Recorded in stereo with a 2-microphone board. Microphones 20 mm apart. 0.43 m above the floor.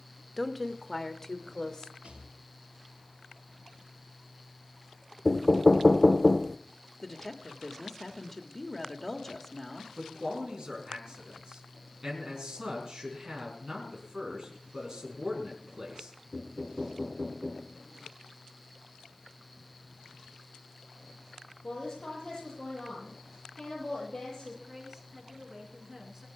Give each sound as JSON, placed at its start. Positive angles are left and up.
{"t": 0.4, "sound": "a woman speaking", "side_deg": 5, "distance_m": 1.1}
{"t": 2.0, "sound": "a rattle", "side_deg": -75, "distance_m": 3.0}
{"t": 5.2, "sound": "knocking", "side_deg": 30, "distance_m": 0.6}
{"t": 7.0, "sound": "a woman speaking", "side_deg": 20, "distance_m": 1.2}
{"t": 10.0, "sound": "a man speaking", "side_deg": -35, "distance_m": 5.0}
{"t": 16.3, "sound": "knocking", "side_deg": -10, "distance_m": 3.0}
{"t": 21.6, "sound": "a woman speaking", "side_deg": 35, "distance_m": 9.0}
{"t": 24.6, "sound": "a woman speaking", "side_deg": -30, "distance_m": 6.0}